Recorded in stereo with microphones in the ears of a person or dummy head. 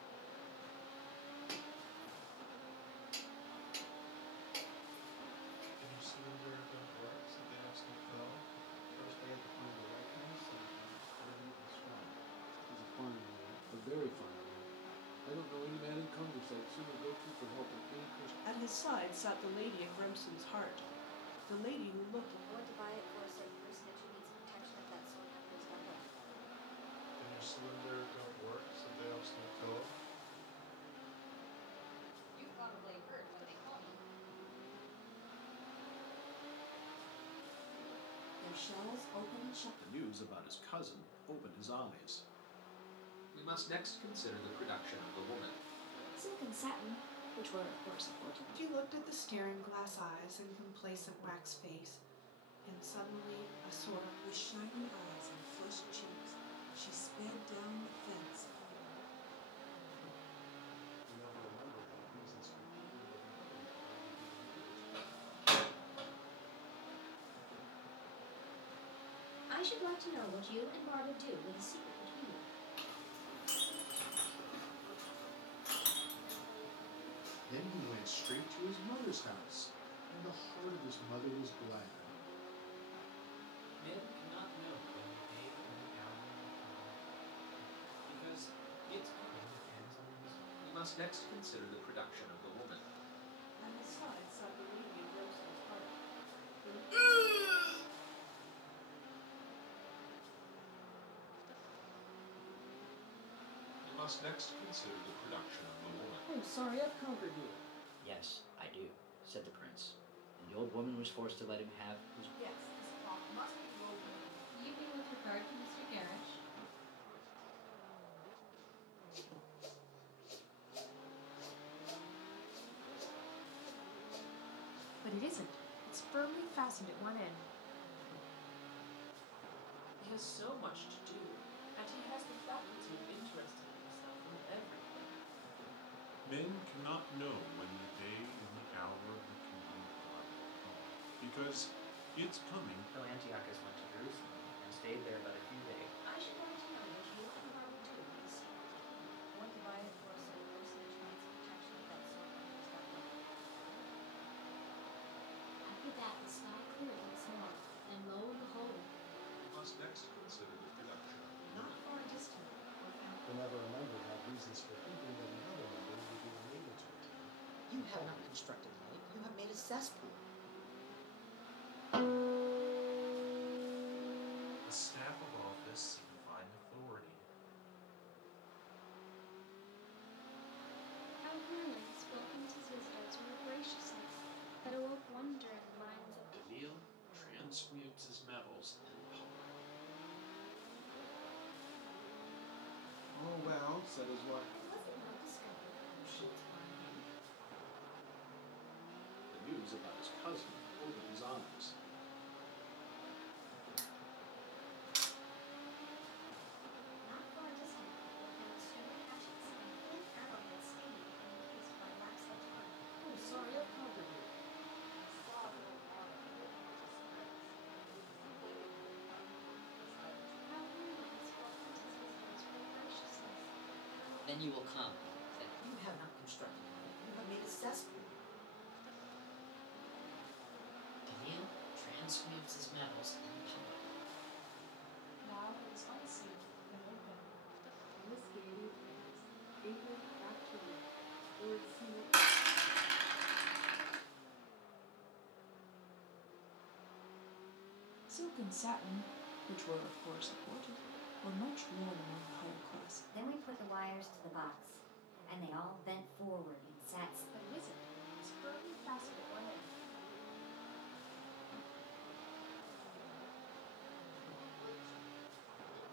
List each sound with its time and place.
1.5 s chopping: 15° right (ahead or behind), 1.9 m
5.8 s a man speaking: 45° left (ahead or behind), 2.5 m
9.0 s a man speaking: 45° left (ahead or behind), 2.5 m
12.7 s a man speaking: 5° right (ahead or behind), 0.6 m
18.4 s a woman speaking: 60° left (ahead or behind), 0.7 m
22.5 s a woman speaking: 15° right (ahead or behind), 0.8 m
27.2 s a man speaking: 60° left (ahead or behind), 1.5 m
32.3 s a woman speaking: 45° left (ahead or behind), 2 m
38.4 s a woman speaking: 70° left (ahead or behind), 1.2 m
39.8 s a man speaking: 55° left (ahead or behind), 0.7 m
43.3 s a man speaking: 50° left (ahead or behind), 1.0 m
46.2 s a woman speaking: centre (ahead or behind), 1.0 m
48.5 s a woman speaking: 60° left (ahead or behind), 1.1 m
54.2 s a woman speaking: 65° left (ahead or behind), 1.0 m
61.1 s a man speaking: 50° left (ahead or behind), 1.5 m
64.9 s a door slam: 15° right (ahead or behind), 0.9 m
69.5 s a woman speaking: 55° left (ahead or behind), 1.3 m
72.8 s a clink: 60° left (ahead or behind), 1.5 m
77.5 s a man speaking: 60° left (ahead or behind), 1.4 m
83.8 s a man speaking: 45° left (ahead or behind), 2 m
90.6 s a man speaking: 65° left (ahead or behind), 1.4 m
93.6 s a woman speaking: 65° left (ahead or behind), 1.2 m
96.9 s a scream: 75° left (ahead or behind), 1.6 m
103.8 s a man speaking: 40° left (ahead or behind), 2.5 m
106.3 s a man speaking: 10° left (ahead or behind), 0.6 m
108.0 s a man speaking: 15° right (ahead or behind), 0.7 m
112.4 s a woman speaking: 35° left (ahead or behind), 1.3 m
114.5 s a woman speaking: 60° left (ahead or behind), 0.9 m
119.1 s a whoosh: 40° left (ahead or behind), 0.8 m
125.0 s a woman speaking: 50° left (ahead or behind), 0.5 m
130.0 s a woman speaking: 45° left (ahead or behind), 0.9 m
136.2 s a man speaking: 80° left, 0.8 m
142.9 s a man speaking: 5° right (ahead or behind), 1.4 m
146.0 s a woman speaking: 40° left (ahead or behind), 2.5 m
149.3 s a woman speaking: 10° left (ahead or behind), 1.0 m
155.7 s a woman speaking: 75° left (ahead or behind), 0.8 m
159.4 s a man speaking: 40° left (ahead or behind), 2 m
161.5 s a woman speaking: 80° left, 1.5 m
163.2 s a man speaking: 30° left (ahead or behind), 2.0 m
167.7 s a man speaking: 25° right (ahead or behind), 0.7 m
171.9 s a guitar: 20° right (ahead or behind), 1.0 m
174.7 s a man speaking: 75° left (ahead or behind), 1.5 m
181.2 s a woman speaking: 45° left (ahead or behind), 0.8 m
186.3 s a man speaking: 10° right (ahead or behind), 0.7 m
193.1 s a man speaking: 55° left (ahead or behind), 0.6 m
194.5 s a woman speaking: 65° left (ahead or behind), 1.6 m
199.3 s a man speaking: 5° right (ahead or behind), 0.6 m
203.8 s a camera shutter: 25° right (ahead or behind), 1.2 m
207.0 s a woman speaking: 60° left (ahead or behind), 1.4 m
213.0 s a man speaking: 15° right (ahead or behind), 1.6 m
215.0 s a woman speaking: 10° left (ahead or behind), 1.2 m
220.5 s a woman speaking: 35° left (ahead or behind), 2.5 m
224.2 s a man speaking: 35° left (ahead or behind), 1.0 m
225.6 s a man speaking: 45° left (ahead or behind), 1.2 m
231.1 s a man speaking: 60° left (ahead or behind), 1.8 m
235.2 s a woman speaking: 65° left (ahead or behind), 1.8 m
238.0 s a woman speaking: 30° left (ahead or behind), 0.8 m
242.1 s a rattle: 35° right (ahead or behind), 0.8 m
248.1 s a woman speaking: 30° left (ahead or behind), 0.6 m
253.1 s a woman speaking: 60° left (ahead or behind), 1.5 m
257.3 s a woman speaking: 20° left (ahead or behind), 0.8 m
264.3 s a man speaking: 25° left (ahead or behind), 2 m